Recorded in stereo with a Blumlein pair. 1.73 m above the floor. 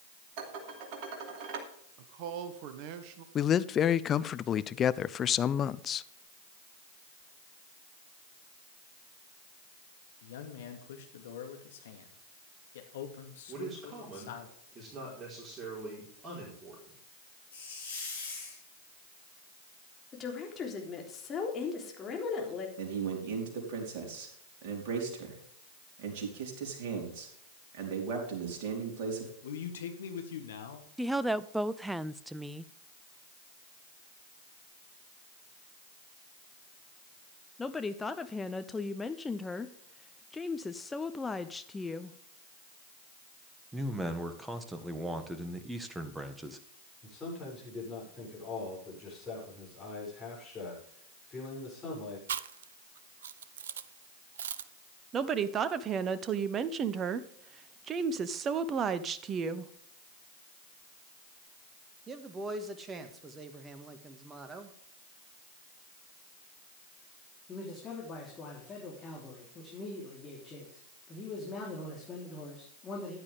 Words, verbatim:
A call for national... We lived very comfortably together for some months. The young man pushed the door with his hand. It opened. What is common inside. Is not necessarily unimportant. The directors admit so indiscriminately. Then he went in to the princess and embraced her, and she kissed his hands, and they wept in the standing place of... Will you take me with you now? She held out both hands to me. Nobody thought of Hannah till you mentioned her. James is so obliged to you. New men were constantly wanted in the eastern branches. And sometimes he did not think at all, but just sat with his eyes half shut, feeling the sunlight. Nobody thought of Hannah till you mentioned her. James is so obliged to you. Give the boys a chance was Abraham Lincoln's motto. He was discovered by a squad of federal cavalry, which immediately gave chase. But he was mounted on a splendid horse, one that he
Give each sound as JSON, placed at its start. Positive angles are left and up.
{"t": 0.4, "sound": "dishes clattering", "azimuth_deg": -45, "distance_m": 2.5}
{"t": 2.0, "sound": "a man speaking", "azimuth_deg": -45, "distance_m": 1.4}
{"t": 3.4, "sound": "a man speaking", "azimuth_deg": 25, "distance_m": 0.6}
{"t": 10.2, "sound": "a man speaking", "azimuth_deg": 60, "distance_m": 2.0}
{"t": 13.5, "sound": "a man speaking", "azimuth_deg": -20, "distance_m": 5.0}
{"t": 17.5, "sound": "a hiss", "azimuth_deg": 70, "distance_m": 7.0}
{"t": 20.1, "sound": "a woman speaking", "azimuth_deg": 25, "distance_m": 3.5}
{"t": 22.8, "sound": "a man speaking", "azimuth_deg": -45, "distance_m": 4.5}
{"t": 29.4, "sound": "a man speaking", "azimuth_deg": 60, "distance_m": 1.9}
{"t": 31.0, "sound": "a woman speaking", "azimuth_deg": -5, "distance_m": 0.6}
{"t": 37.6, "sound": "a woman speaking", "azimuth_deg": 10, "distance_m": 0.7}
{"t": 43.7, "sound": "a man speaking", "azimuth_deg": -10, "distance_m": 1.6}
{"t": 47.0, "sound": "a man speaking", "azimuth_deg": 20, "distance_m": 7.0}
{"t": 52.3, "sound": "chewing", "azimuth_deg": -60, "distance_m": 0.7}
{"t": 55.1, "sound": "a woman speaking", "azimuth_deg": -25, "distance_m": 1.0}
{"t": 62.1, "sound": "a man speaking", "azimuth_deg": -20, "distance_m": 1.9}
{"t": 67.5, "sound": "a man speaking", "azimuth_deg": 20, "distance_m": 3.5}